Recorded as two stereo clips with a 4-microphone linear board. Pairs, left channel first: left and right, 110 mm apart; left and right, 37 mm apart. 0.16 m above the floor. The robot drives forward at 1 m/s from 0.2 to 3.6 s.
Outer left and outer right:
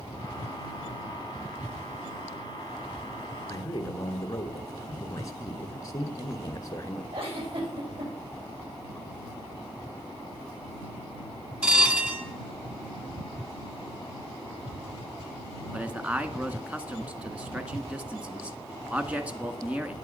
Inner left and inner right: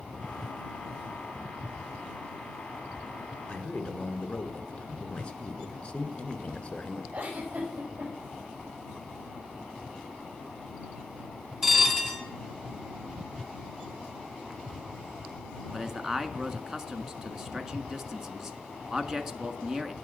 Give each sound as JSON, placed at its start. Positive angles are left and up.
{"t": 3.5, "sound": "a man speaking", "side_deg": 35, "distance_m": 1.5}
{"t": 7.1, "sound": "a giggle", "side_deg": -65, "distance_m": 7.5}
{"t": 11.6, "sound": "a bell", "side_deg": -10, "distance_m": 1.7}
{"t": 15.7, "sound": "a man speaking", "side_deg": -15, "distance_m": 1.4}